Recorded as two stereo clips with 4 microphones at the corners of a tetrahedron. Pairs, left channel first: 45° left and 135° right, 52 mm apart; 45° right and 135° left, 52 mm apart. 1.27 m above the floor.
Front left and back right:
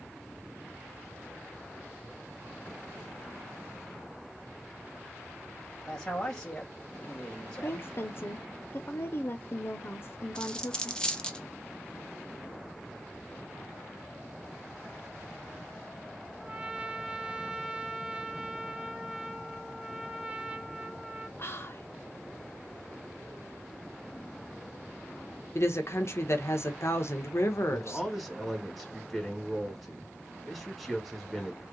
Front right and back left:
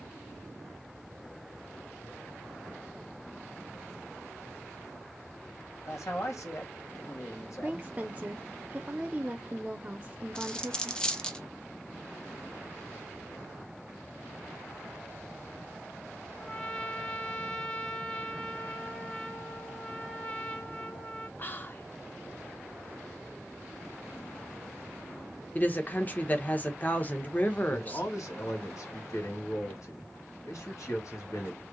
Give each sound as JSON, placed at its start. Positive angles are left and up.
{"t": 5.8, "sound": "a man speaking", "azimuth_deg": -35, "distance_m": 1.6}
{"t": 7.6, "sound": "a woman speaking", "azimuth_deg": 75, "distance_m": 0.6}
{"t": 10.3, "sound": "a dropped coin", "azimuth_deg": 0, "distance_m": 0.6}
{"t": 16.4, "sound": "a trumpet", "azimuth_deg": -95, "distance_m": 0.9}
{"t": 21.4, "sound": "whispering", "azimuth_deg": 5, "distance_m": 1.1}
{"t": 25.6, "sound": "a woman speaking", "azimuth_deg": 15, "distance_m": 1.0}
{"t": 27.7, "sound": "a man speaking", "azimuth_deg": -45, "distance_m": 2.5}